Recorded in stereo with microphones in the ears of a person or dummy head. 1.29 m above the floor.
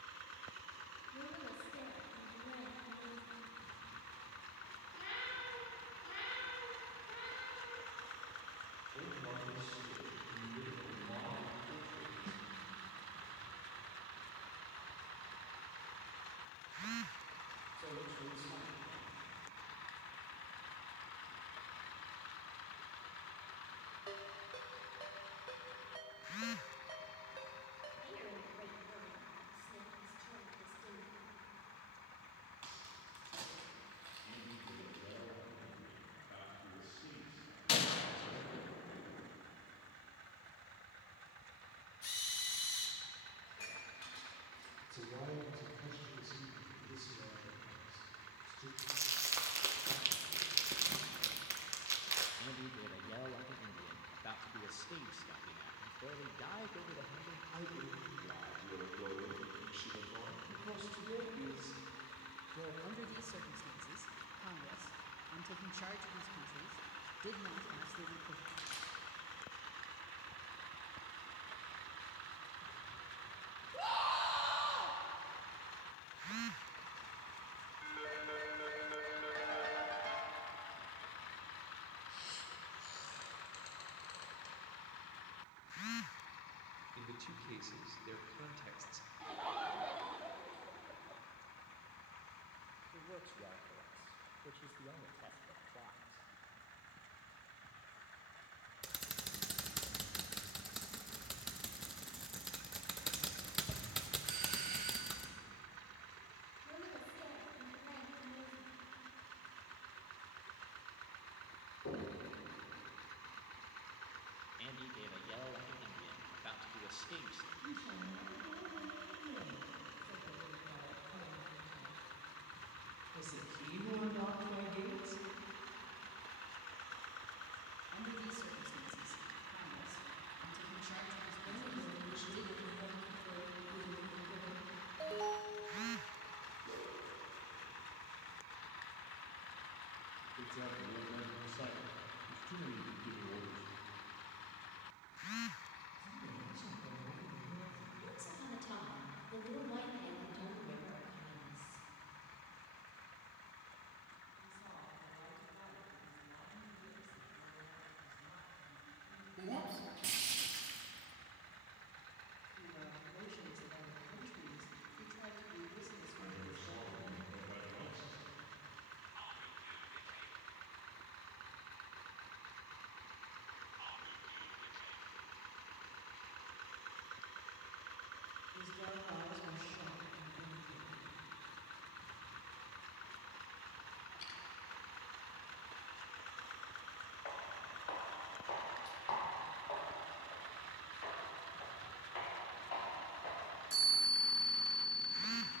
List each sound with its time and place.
1.1 s a woman speaking: 60° left (ahead or behind), 1.9 m
4.9 s a cat meowing: 80° left, 4 m
8.9 s a man speaking: 35° right (ahead or behind), 3 m
12.3 s a snare drum: 85° right, 1.3 m
17.8 s a man speaking: 10° right (ahead or behind), 3 m
24.1 s a ringtone: 25° right (ahead or behind), 0.8 m
28.0 s a woman speaking: 5° right (ahead or behind), 3 m
32.6 s a crack: 15° right (ahead or behind), 1.2 m
34.2 s a man speaking: 85° left, 2.5 m
37.7 s a gunshot: 35° left (ahead or behind), 0.7 m
42.0 s a drill: 45° left (ahead or behind), 1.3 m
43.5 s dishes clattering: 30° left (ahead or behind), 2.5 m
44.8 s a man speaking: 15° right (ahead or behind), 3.5 m
48.8 s crumpling: 15° right (ahead or behind), 0.9 m
52.4 s a man speaking: 20° left (ahead or behind), 0.5 m
57.5 s a man speaking: 25° right (ahead or behind), 1.2 m
62.8 s a man speaking: 10° right (ahead or behind), 0.6 m
68.5 s a pop: 40° left (ahead or behind), 1.4 m
73.7 s a scream: centre (ahead or behind), 1.0 m
77.8 s a phone ringing: 5° right (ahead or behind), 1.6 m
79.3 s a ringtone: 15° right (ahead or behind), 3 m
82.1 s a squeak: 45° left (ahead or behind), 1.8 m
87.0 s a man speaking: 50° right (ahead or behind), 0.7 m
89.2 s laughter: 10° right (ahead or behind), 0.5 m
92.9 s a man speaking: 5° right (ahead or behind), 0.5 m
98.8 s typing on a keyboard: 5° right (ahead or behind), 0.7 m
104.2 s a doorbell: 40° right (ahead or behind), 0.8 m
106.6 s a woman speaking: 55° left (ahead or behind), 4 m
111.8 s knocking: 80° left, 4 m
114.6 s a man speaking: centre (ahead or behind), 0.9 m
117.6 s a woman speaking: 25° right (ahead or behind), 3 m
123.1 s a woman speaking: 50° right (ahead or behind), 1.8 m
127.9 s a man speaking: 70° right (ahead or behind), 1.9 m
131.4 s a woman speaking: 30° left (ahead or behind), 2.5 m
135.0 s an alarm: 15° right (ahead or behind), 0.6 m
136.7 s a whoosh: 80° right, 1.6 m
140.4 s a man speaking: 45° left (ahead or behind), 1.2 m
146.0 s a man speaking: 25° left (ahead or behind), 4.5 m
148.0 s a woman speaking: 55° left (ahead or behind), 4.5 m
154.4 s a woman speaking: 80° left, 2.5 m
159.4 s breaking glass: 35° right (ahead or behind), 0.9 m
162.6 s a woman speaking: 45° left (ahead or behind), 3 m
166.2 s a man speaking: 30° right (ahead or behind), 4.5 m
169.2 s whispering: 15° right (ahead or behind), 1.0 m
173.8 s whispering: 20° right (ahead or behind), 0.8 m
178.5 s a woman speaking: 85° right, 3 m
184.2 s cutlery clinking: 45° left (ahead or behind), 1.5 m
187.2 s footsteps: 45° left (ahead or behind), 1.8 m; by 193.4 s 60° left (ahead or behind), 7 m
193.7 s a chime: 10° left (ahead or behind), 2.5 m